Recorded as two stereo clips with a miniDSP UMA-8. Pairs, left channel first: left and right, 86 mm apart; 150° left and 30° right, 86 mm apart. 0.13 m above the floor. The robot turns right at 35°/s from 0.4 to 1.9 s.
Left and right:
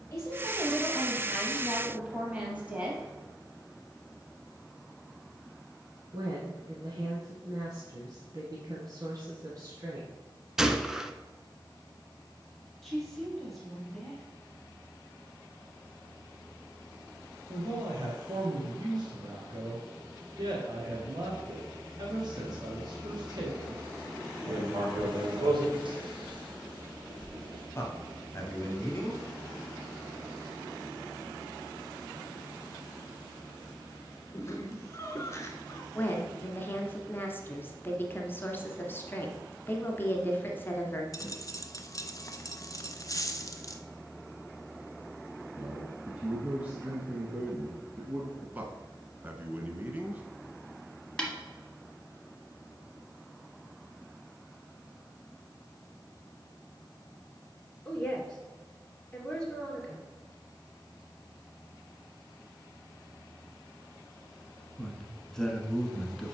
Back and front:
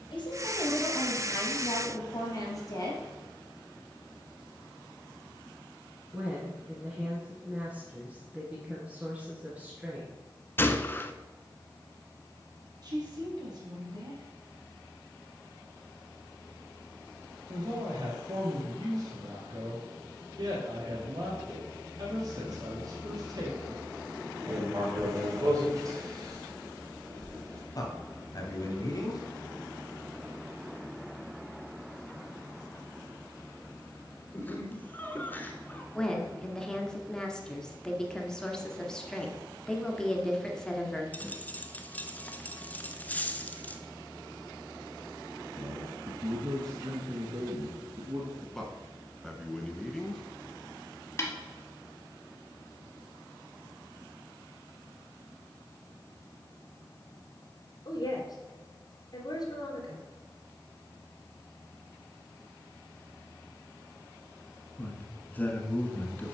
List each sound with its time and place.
0.1 s a woman speaking: 145° left, 3 m; by 3.0 s 160° right, 3 m
6.1 s a woman speaking: 95° right, 1.8 m
10.6 s a gunshot: 170° right, 0.6 m
12.8 s a woman speaking: straight ahead, 3 m
17.5 s a man speaking: 55° right, 2.5 m
24.4 s writing: 70° right, 2.5 m
27.8 s a man speaking: 135° left, 1.9 m
34.3 s laughter: 100° left, 1.3 m
36.0 s a woman speaking: 80° left, 1.2 m
41.1 s a dropped coin: 90° left, 0.6 m
45.6 s a man speaking: 25° right, 1.4 m
48.5 s a man speaking: 125° right, 1.1 m
51.2 s a snare drum: 160° left, 1.4 m
57.9 s a woman speaking: 165° left, 2.5 m
64.8 s a man speaking: 165° left, 1.2 m